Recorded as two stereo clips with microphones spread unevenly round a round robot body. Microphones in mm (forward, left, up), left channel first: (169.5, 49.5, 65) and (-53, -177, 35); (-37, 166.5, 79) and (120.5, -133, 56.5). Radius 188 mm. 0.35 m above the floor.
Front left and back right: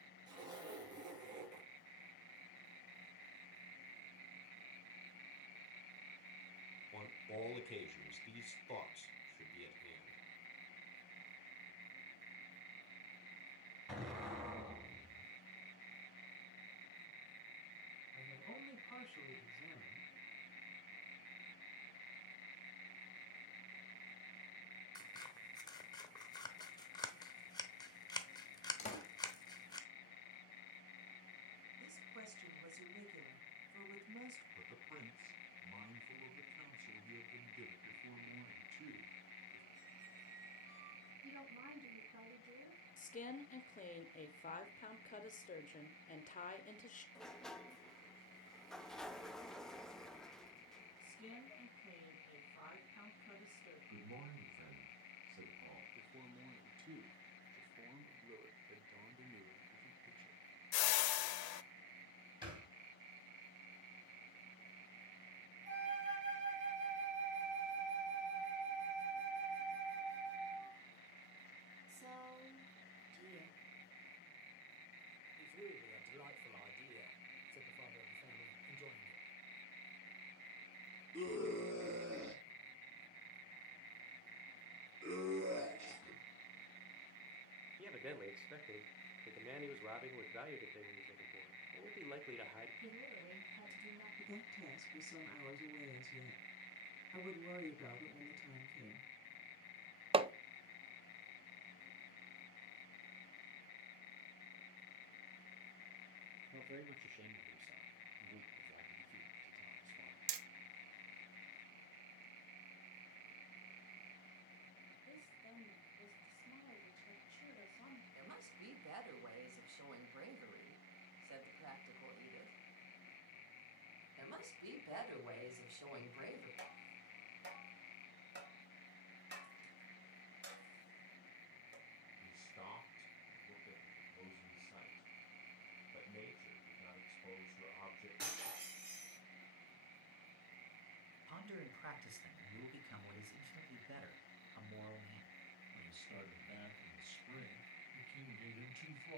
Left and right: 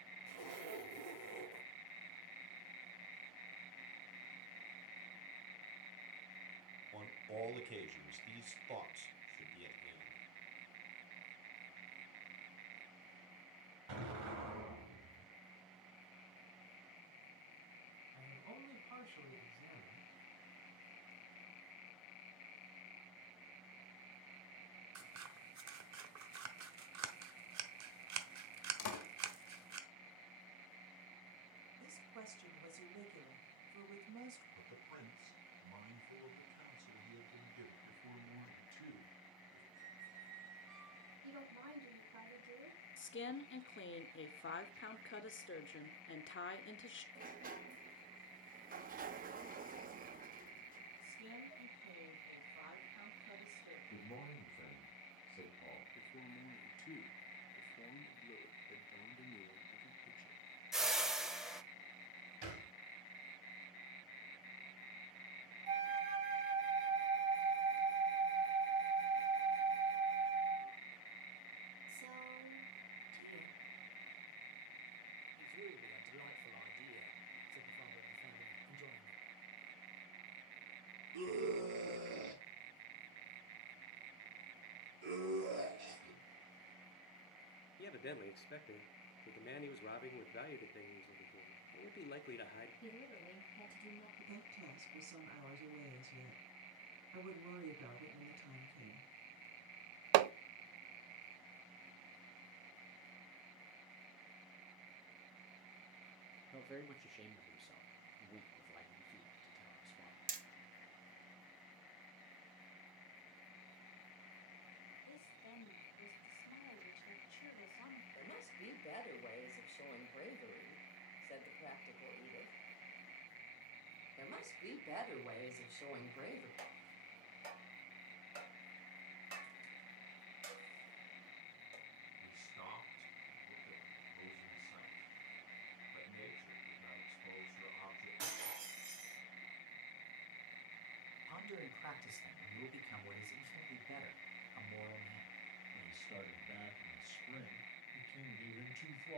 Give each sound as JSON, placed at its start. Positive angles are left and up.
{"t": 0.3, "sound": "a zipper", "azimuth_deg": -55, "distance_m": 4.0}
{"t": 6.9, "sound": "a man speaking", "azimuth_deg": -20, "distance_m": 1.6}
{"t": 13.9, "sound": "an explosion", "azimuth_deg": -45, "distance_m": 3.0}
{"t": 18.1, "sound": "a man speaking", "azimuth_deg": -45, "distance_m": 5.5}
{"t": 24.9, "sound": "scissors", "azimuth_deg": -35, "distance_m": 1.1}
{"t": 28.8, "sound": "a door slam", "azimuth_deg": 115, "distance_m": 1.3}
{"t": 31.8, "sound": "a woman speaking", "azimuth_deg": -95, "distance_m": 1.6}
{"t": 34.5, "sound": "a man speaking", "azimuth_deg": -50, "distance_m": 5.5}
{"t": 37.8, "sound": "a man speaking", "azimuth_deg": -65, "distance_m": 4.5}
{"t": 39.7, "sound": "a squeak", "azimuth_deg": -55, "distance_m": 4.0}
{"t": 41.2, "sound": "a woman speaking", "azimuth_deg": -60, "distance_m": 4.5}
{"t": 43.0, "sound": "a woman speaking", "azimuth_deg": 100, "distance_m": 0.9}
{"t": 47.1, "sound": "a sliding door", "azimuth_deg": -55, "distance_m": 0.6}
{"t": 51.0, "sound": "a woman speaking", "azimuth_deg": -50, "distance_m": 5.5}
{"t": 53.9, "sound": "a man speaking", "azimuth_deg": -165, "distance_m": 1.6}
{"t": 56.0, "sound": "a man speaking", "azimuth_deg": 175, "distance_m": 0.9}
{"t": 60.7, "sound": "a whoosh", "azimuth_deg": 25, "distance_m": 0.6}
{"t": 62.4, "sound": "a thud", "azimuth_deg": -60, "distance_m": 7.0}
{"t": 65.7, "sound": "a flute", "azimuth_deg": -65, "distance_m": 3.0}
{"t": 71.9, "sound": "a woman speaking", "azimuth_deg": -80, "distance_m": 3.5}
{"t": 75.4, "sound": "a man speaking", "azimuth_deg": -60, "distance_m": 1.9}
{"t": 81.1, "sound": "a scream", "azimuth_deg": -55, "distance_m": 6.5}
{"t": 87.8, "sound": "a man speaking", "azimuth_deg": 155, "distance_m": 0.9}
{"t": 92.8, "sound": "a woman speaking", "azimuth_deg": -165, "distance_m": 3.0}
{"t": 94.2, "sound": "a woman speaking", "azimuth_deg": -45, "distance_m": 5.5}
{"t": 100.1, "sound": "hammering", "azimuth_deg": -60, "distance_m": 0.5}
{"t": 106.5, "sound": "a man speaking", "azimuth_deg": -145, "distance_m": 1.1}
{"t": 110.3, "sound": "hammering", "azimuth_deg": -125, "distance_m": 0.8}
{"t": 115.1, "sound": "a woman speaking", "azimuth_deg": 120, "distance_m": 1.4}
{"t": 118.2, "sound": "a woman speaking", "azimuth_deg": -170, "distance_m": 1.6}
{"t": 124.2, "sound": "a woman speaking", "azimuth_deg": -140, "distance_m": 2.5}
{"t": 126.6, "sound": "tapping", "azimuth_deg": -75, "distance_m": 3.0}
{"t": 132.2, "sound": "a man speaking", "azimuth_deg": -35, "distance_m": 2.5}
{"t": 138.2, "sound": "breaking glass", "azimuth_deg": -75, "distance_m": 4.0}
{"t": 141.3, "sound": "a man speaking", "azimuth_deg": -90, "distance_m": 2.0}
{"t": 145.7, "sound": "a man speaking", "azimuth_deg": -140, "distance_m": 2.5}